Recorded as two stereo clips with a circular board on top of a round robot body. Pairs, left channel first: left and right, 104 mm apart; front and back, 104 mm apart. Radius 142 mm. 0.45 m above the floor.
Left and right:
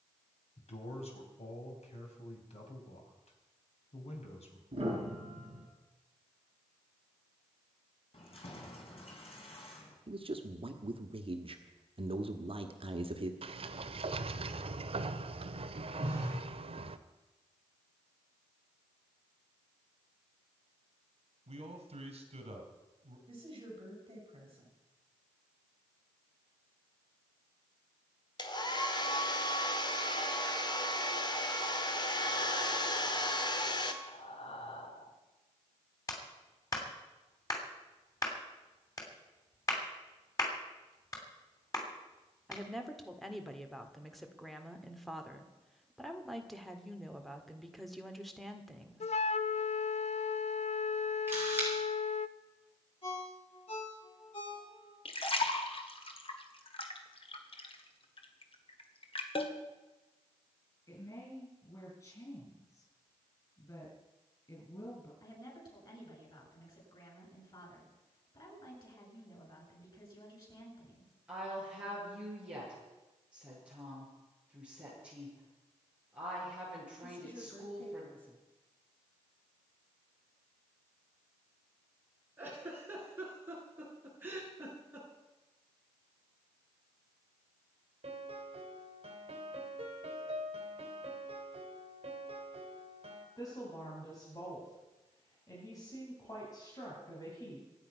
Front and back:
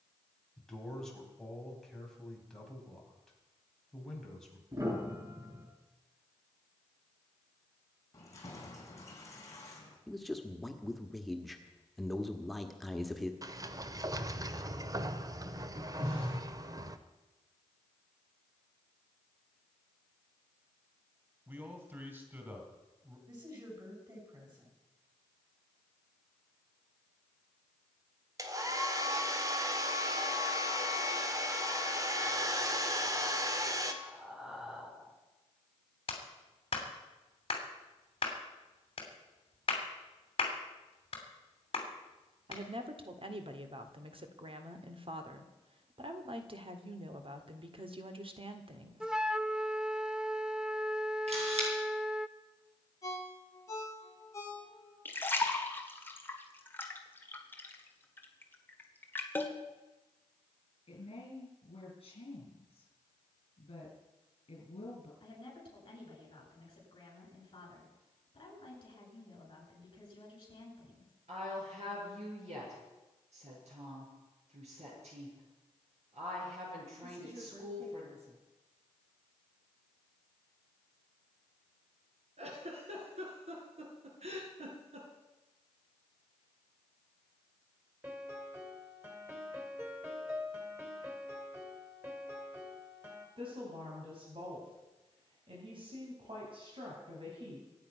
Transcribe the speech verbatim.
Doors were all carefully double-locked; the windows were barred. He was just white with rage, and those light eyes of his... We all three stood up. This is your birthday present. I have never told anybody about them except Grandma and Father, but I would like to have you know about them because you understand things. It may wear chains, but it will... Bur- I have never told anybody about them except Grandma and Father, but I would like to have you know about them because you understand things. I'll have you yet, said Tom through set teeth. I haven't trained at school for... Present. This alarmed us both, and he seemed quite struck of a heap.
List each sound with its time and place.
0.6 s a man speaking: 85° left, 4.5 m
4.7 s a piano: 125° right, 5 m
8.1 s keys jangling: 60° left, 3.5 m
10.1 s a man speaking: 90° right, 1.4 m
13.4 s a sliding door: 125° right, 0.7 m
16.0 s a phone buzzing: 145° right, 8 m
21.5 s a man speaking: 110° right, 3 m
23.3 s a woman speaking: 130° right, 6 m
28.4 s a hair dryer: 130° left, 1.8 m
34.0 s breathing: 95° left, 1.8 m
36.1 s a clap: 35° left, 3 m
42.5 s a woman speaking: straight behind, 1.9 m
49.0 s a flute: 95° left, 0.6 m
51.3 s a camera shutter: 160° right, 5 m
53.0 s a ringtone: 65° left, 9 m
55.0 s a splash: 70° left, 1.9 m
60.9 s a woman speaking: 35° left, 5 m
65.2 s a woman speaking: 45° left, 9 m
71.3 s a woman speaking: 170° right, 9.5 m
77.0 s a woman speaking: 165° left, 5 m
82.4 s a giggle: 160° right, 3.5 m
88.0 s a piano: 110° right, 2.5 m
93.4 s a woman speaking: 145° left, 4 m